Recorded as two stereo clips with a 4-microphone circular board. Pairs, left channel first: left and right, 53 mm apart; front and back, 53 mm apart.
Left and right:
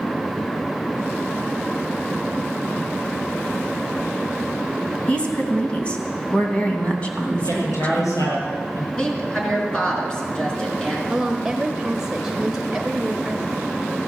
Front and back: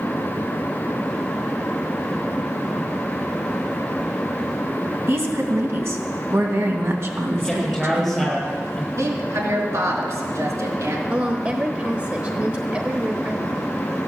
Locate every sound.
5.1 s a woman speaking: 155° left, 3 m
7.4 s a man speaking: 90° left, 9 m
9.0 s a woman speaking: 165° left, 4.5 m
11.1 s a woman speaking: 155° right, 1.0 m